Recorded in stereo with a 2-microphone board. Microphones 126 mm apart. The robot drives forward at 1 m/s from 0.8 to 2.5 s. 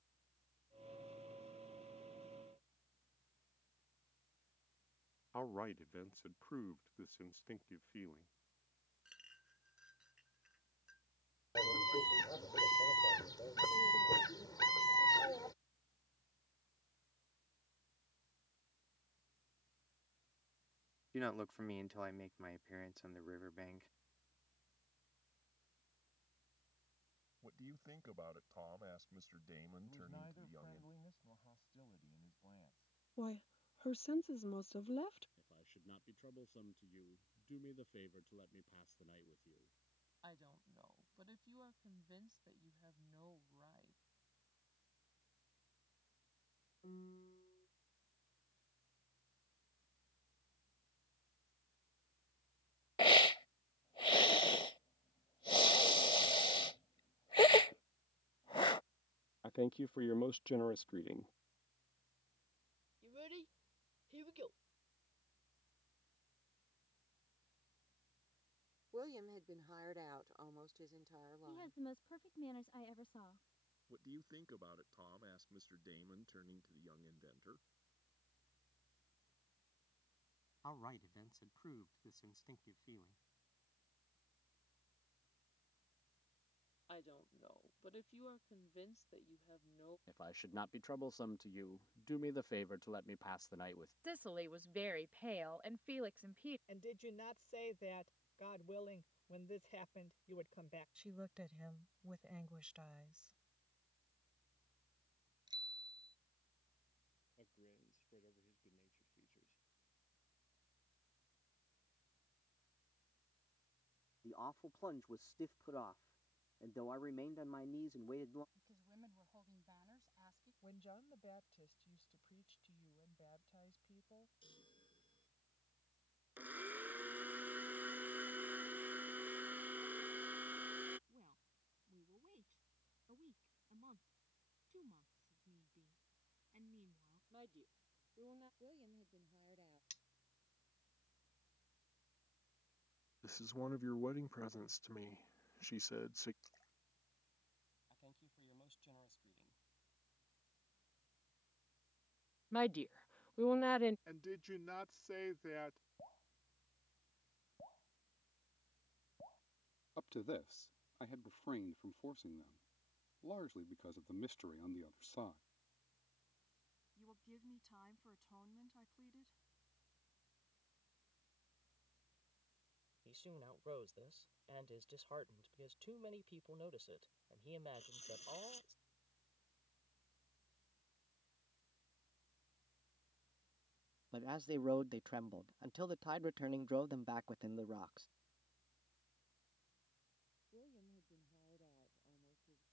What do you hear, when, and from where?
5.3 s a man speaking: 15° left (ahead or behind)
9.1 s a clink: 5° right (ahead or behind)
11.6 s a scream: 30° left (ahead or behind)
21.1 s a man speaking: centre (ahead or behind)
27.4 s a man speaking: 30° right (ahead or behind)
29.9 s a man speaking: 50° left (ahead or behind)
33.2 s a woman speaking: 50° left (ahead or behind)
35.4 s a man speaking: 70° left (ahead or behind)
40.2 s a woman speaking: 35° right (ahead or behind)
46.8 s a piano: 80° left
53.0 s a hiss: 40° left (ahead or behind)
59.4 s a man speaking: 40° left (ahead or behind)
63.0 s a child speaking: 55° right (ahead or behind)
68.9 s a woman speaking: 30° right (ahead or behind)
71.5 s a woman speaking: 40° left (ahead or behind)
73.9 s a man speaking: 30° right (ahead or behind)
80.6 s a man speaking: 30° left (ahead or behind)
86.9 s a woman speaking: 55° left (ahead or behind)
90.1 s a man speaking: 30° left (ahead or behind)
94.0 s a woman speaking: 15° right (ahead or behind)
96.7 s a woman speaking: 80° left
101.0 s a woman speaking: 5° right (ahead or behind)
105.5 s a bicycle bell: 35° right (ahead or behind)
107.4 s a man speaking: 75° left (ahead or behind)
114.2 s a man speaking: 30° left (ahead or behind)
118.5 s a woman speaking: 30° right (ahead or behind)
120.6 s a woman speaking: 50° left (ahead or behind)
124.4 s a chime: 40° left (ahead or behind)
126.4 s a blender: 15° right (ahead or behind)
131.1 s a woman speaking: 75° right (ahead or behind)
137.3 s a woman speaking: 50° right (ahead or behind)
138.6 s a woman speaking: 50° right (ahead or behind)
139.9 s cutlery clinking: 65° left (ahead or behind)
143.2 s a man speaking: 20° left (ahead or behind)
146.4 s a splash: 30° left (ahead or behind)
147.9 s a man speaking: 50° left (ahead or behind)
152.5 s a woman speaking: 10° left (ahead or behind)
154.1 s a woman speaking: centre (ahead or behind)
156.0 s dripping: 85° left
160.0 s a man speaking: 55° left (ahead or behind)
167.0 s a woman speaking: centre (ahead or behind)
173.1 s a woman speaking: 55° right (ahead or behind)
177.7 s tearing paper: 65° left (ahead or behind)
184.1 s a man speaking: 40° right (ahead or behind)
190.5 s a woman speaking: 80° left